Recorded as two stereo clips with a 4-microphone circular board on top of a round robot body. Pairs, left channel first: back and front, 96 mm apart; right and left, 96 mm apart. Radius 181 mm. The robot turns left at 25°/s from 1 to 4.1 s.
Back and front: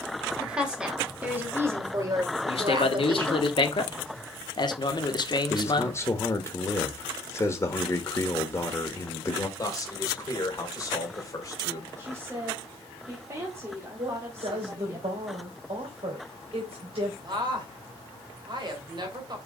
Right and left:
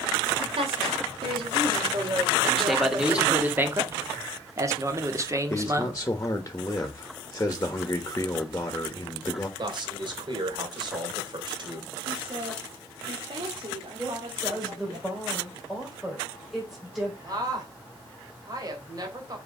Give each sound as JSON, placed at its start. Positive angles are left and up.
{"t": 0.4, "sound": "a woman speaking", "azimuth_deg": 80, "distance_m": 3.0}
{"t": 2.5, "sound": "a man speaking", "azimuth_deg": -175, "distance_m": 1.7}
{"t": 5.5, "sound": "a man speaking", "azimuth_deg": -135, "distance_m": 1.5}
{"t": 9.6, "sound": "a man speaking", "azimuth_deg": 125, "distance_m": 2.5}
{"t": 12.0, "sound": "a woman speaking", "azimuth_deg": 60, "distance_m": 2.0}
{"t": 14.0, "sound": "a woman speaking", "azimuth_deg": 5, "distance_m": 3.5}
{"t": 17.2, "sound": "a woman speaking", "azimuth_deg": 40, "distance_m": 2.5}